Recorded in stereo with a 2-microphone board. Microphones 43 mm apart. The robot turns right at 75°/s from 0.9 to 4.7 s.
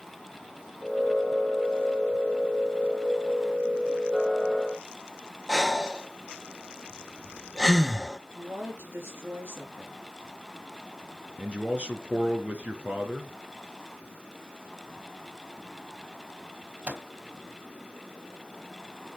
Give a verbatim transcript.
You wanted to destroy something. And you also quarreled with your father?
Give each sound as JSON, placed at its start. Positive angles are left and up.
{"t": 5.5, "sound": "breathing", "side_deg": 5, "distance_m": 0.6}
{"t": 8.3, "sound": "a woman speaking", "side_deg": -70, "distance_m": 5.5}
{"t": 11.4, "sound": "a man speaking", "side_deg": -30, "distance_m": 3.0}
{"t": 16.9, "sound": "a microwave", "side_deg": -40, "distance_m": 1.4}